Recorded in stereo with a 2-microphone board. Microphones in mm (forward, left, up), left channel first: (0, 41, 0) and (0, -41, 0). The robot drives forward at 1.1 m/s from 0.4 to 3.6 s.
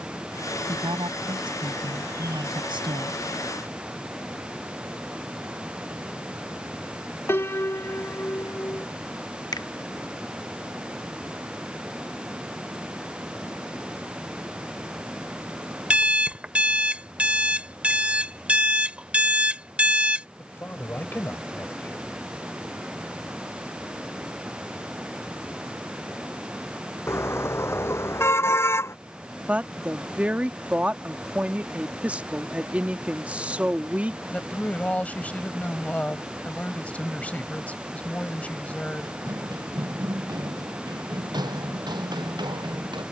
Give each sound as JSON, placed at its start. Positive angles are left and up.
{"t": 0.7, "sound": "a woman speaking", "side_deg": -65}
{"t": 7.3, "sound": "a piano", "side_deg": 30}
{"t": 9.5, "sound": "a finger snap", "side_deg": 50}
{"t": 15.9, "sound": "an alarm clock", "side_deg": -15}
{"t": 20.4, "sound": "a man speaking", "side_deg": 25}
{"t": 27.1, "sound": "a car horn", "side_deg": 30}
{"t": 29.5, "sound": "a woman speaking", "side_deg": -15}
{"t": 34.3, "sound": "a woman speaking", "side_deg": 15}
{"t": 39.0, "sound": "running footsteps", "side_deg": -50}